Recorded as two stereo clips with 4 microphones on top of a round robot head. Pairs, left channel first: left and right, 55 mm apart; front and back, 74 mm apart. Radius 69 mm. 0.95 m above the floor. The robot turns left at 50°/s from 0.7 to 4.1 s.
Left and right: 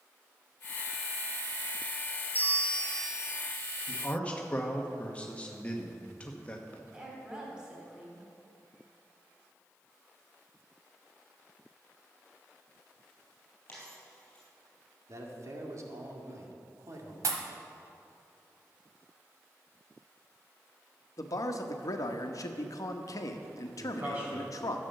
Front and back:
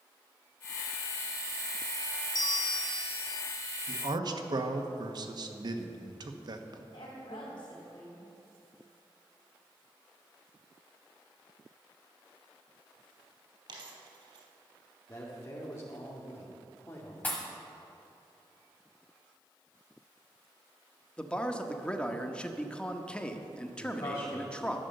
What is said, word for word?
The arched brow of Ursus knitted took that. Rather simply. That affair was all right, quite all right. The bars of the gridiron should be concave and terminate in a trunk.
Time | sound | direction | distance
2.4 | a bell | 35° left | 0.7 m
3.9 | a man speaking | 170° left | 1.2 m
6.9 | a woman speaking | 15° right | 3.5 m
13.7 | a dropped coin | 160° left | 3 m
15.1 | a man speaking | 60° right | 2 m
17.2 | a pop | 75° right | 1.2 m
21.2 | a man speaking | 80° left | 1.1 m
23.8 | a man speaking | 50° right | 2.5 m